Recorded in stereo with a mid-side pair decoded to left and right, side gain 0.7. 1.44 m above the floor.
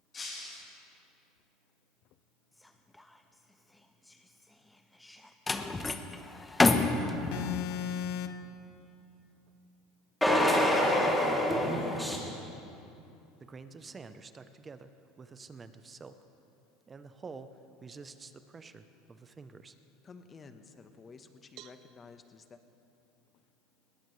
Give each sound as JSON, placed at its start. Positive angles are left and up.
{"t": 0.1, "sound": "breaking glass", "azimuth_deg": 30, "distance_m": 5.5}
{"t": 2.5, "sound": "whispering", "azimuth_deg": 5, "distance_m": 0.5}
{"t": 5.5, "sound": "a door slam", "azimuth_deg": 15, "distance_m": 0.9}
{"t": 7.3, "sound": "an alarm", "azimuth_deg": 70, "distance_m": 0.7}
{"t": 10.2, "sound": "a drill", "azimuth_deg": 0, "distance_m": 3.0}
{"t": 13.4, "sound": "a man speaking", "azimuth_deg": -25, "distance_m": 0.8}
{"t": 20.0, "sound": "a woman speaking", "azimuth_deg": 25, "distance_m": 1.1}
{"t": 21.6, "sound": "a cowbell", "azimuth_deg": -60, "distance_m": 0.6}